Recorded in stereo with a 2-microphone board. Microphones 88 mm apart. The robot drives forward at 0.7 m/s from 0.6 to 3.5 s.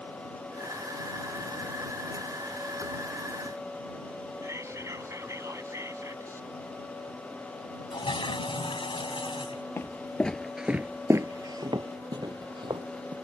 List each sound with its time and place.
4.4 s whispering: 35° right (ahead or behind)
7.9 s a toilet flushing: 75° left (ahead or behind)
9.8 s footsteps: 25° left (ahead or behind); by 13.2 s 65° right (ahead or behind)